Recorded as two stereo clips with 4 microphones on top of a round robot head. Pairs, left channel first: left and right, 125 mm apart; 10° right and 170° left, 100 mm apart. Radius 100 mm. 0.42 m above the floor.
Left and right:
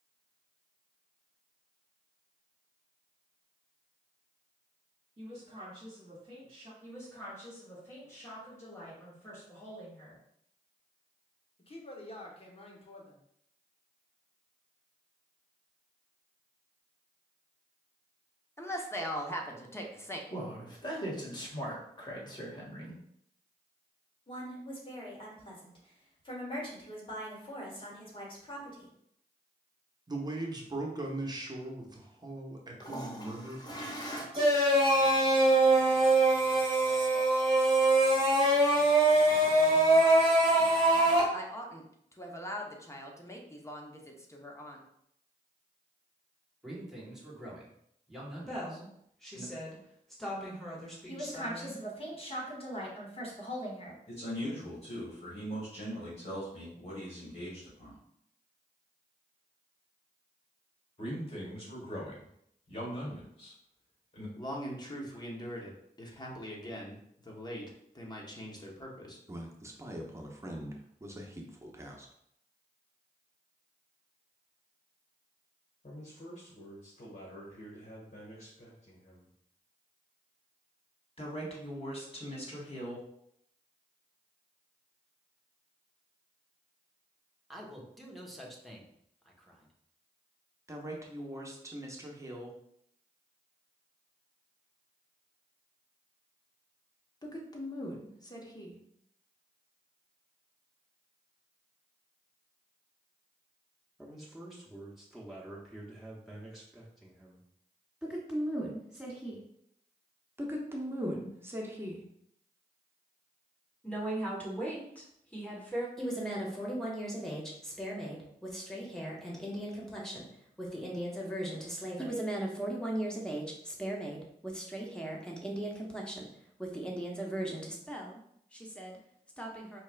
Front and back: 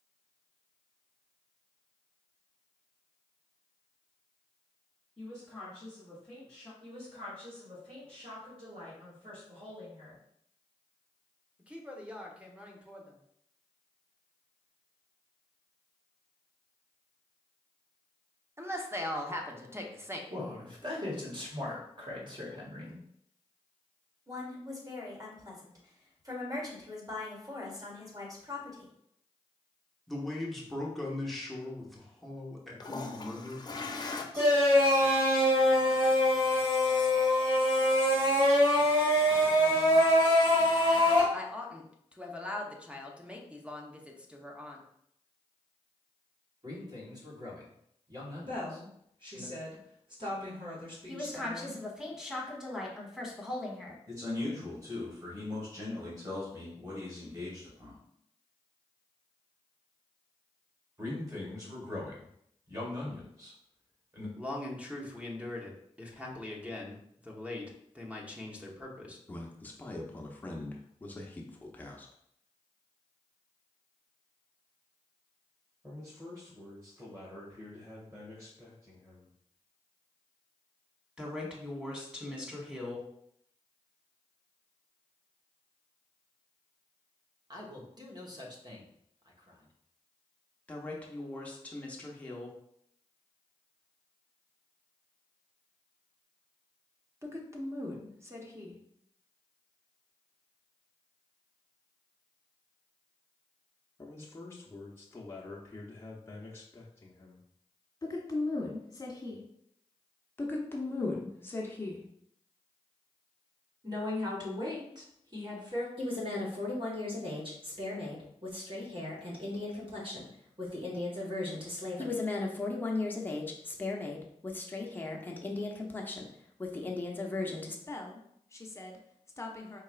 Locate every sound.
5.2 s a woman speaking: 95° right, 1.5 m
6.8 s a woman speaking: 155° left, 2 m
11.6 s a man speaking: 95° left, 1.0 m
18.6 s a woman speaking: 140° left, 0.8 m
20.3 s a man speaking: 140° left, 1.6 m
24.3 s a woman speaking: 125° left, 1.9 m
30.1 s a man speaking: 100° right, 0.9 m
32.8 s a toilet flushing: 35° left, 0.7 m
34.3 s a shout: 130° right, 2.5 m
41.3 s a woman speaking: 110° left, 0.8 m
46.6 s a man speaking: 175° right, 1.8 m
48.5 s a woman speaking: 175° left, 1.5 m
51.1 s a woman speaking: 85° left, 1.4 m
54.1 s a man speaking: 120° left, 2 m
61.0 s a man speaking: 125° left, 2 m
64.4 s a man speaking: 105° left, 1.0 m
69.3 s a man speaking: 60° right, 0.7 m
75.8 s a man speaking: 110° left, 1.5 m
81.2 s a woman speaking: 95° left, 1.6 m
87.5 s a man speaking: straight behind, 1.0 m
90.7 s a woman speaking: 70° right, 0.8 m
97.2 s a woman speaking: 125° left, 1.0 m
104.0 s a man speaking: straight ahead, 0.8 m
108.0 s a woman speaking: 10° right, 1.6 m
110.4 s a woman speaking: 45° right, 0.8 m
113.8 s a woman speaking: 165° left, 1.7 m
116.0 s a woman speaking: 175° left, 1.5 m
122.0 s a woman speaking: 15° left, 0.8 m
127.9 s a woman speaking: 15° left, 0.8 m